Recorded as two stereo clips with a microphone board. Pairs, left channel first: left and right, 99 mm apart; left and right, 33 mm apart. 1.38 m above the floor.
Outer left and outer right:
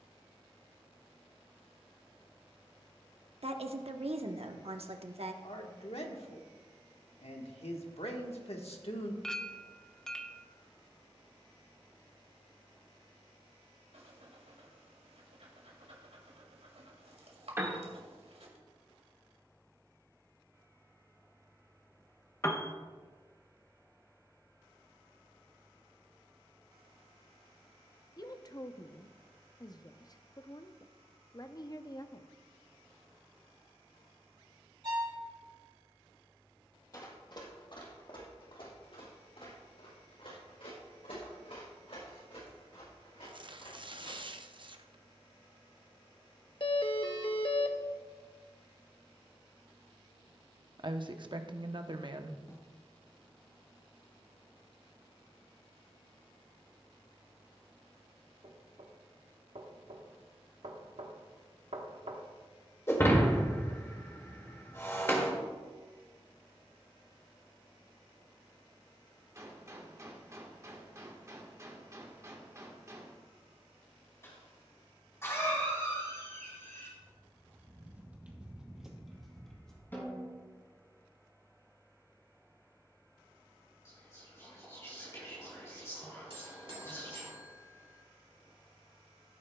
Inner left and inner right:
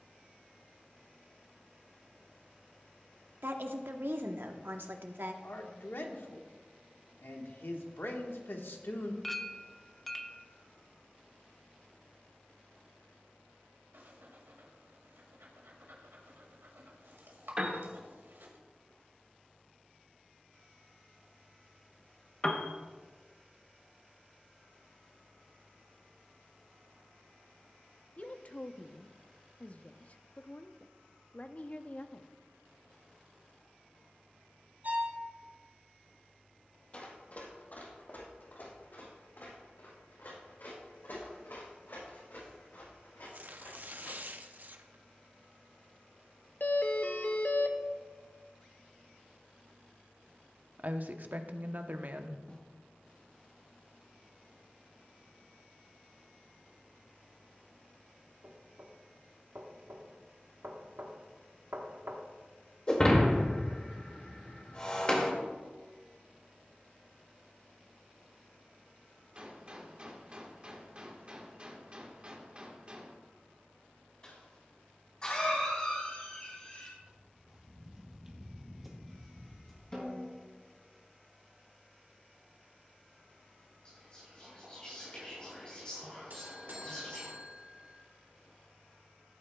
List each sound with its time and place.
3.4 s a woman speaking: 70° right (ahead or behind), 1.0 m
5.4 s a man speaking: 75° left (ahead or behind), 1.3 m
9.2 s a clink: 5° left (ahead or behind), 0.5 m
13.9 s breathing: 80° right, 2.0 m
17.6 s a piano: 25° right (ahead or behind), 1.7 m
22.4 s a piano: 25° left (ahead or behind), 0.8 m
28.2 s a woman speaking: 40° left (ahead or behind), 0.6 m
34.8 s a violin: 55° right (ahead or behind), 1.9 m
36.9 s running footsteps: 35° left (ahead or behind), 2.0 m; by 44.2 s 80° left, 9 m
43.2 s tearing paper: 50° right (ahead or behind), 0.6 m
46.6 s a doorbell: 55° left (ahead or behind), 0.8 m
50.8 s a woman speaking: 50° right (ahead or behind), 0.7 m
52.5 s a snare drum: 25° left (ahead or behind), 0.7 m
58.4 s knocking: 80° right, 1.1 m
62.9 s breaking glass: 25° left (ahead or behind), 1.6 m
69.3 s a gunshot: 30° right (ahead or behind), 1.3 m
74.2 s a cough: 25° left (ahead or behind), 4 m
77.0 s footsteps: 30° right (ahead or behind), 2 m; by 79.8 s 10° left (ahead or behind), 2.5 m
79.9 s a snare drum: 20° left (ahead or behind), 4.5 m
83.8 s whispering: 25° left (ahead or behind), 2.5 m
86.3 s a buzzer: 55° right (ahead or behind), 2.5 m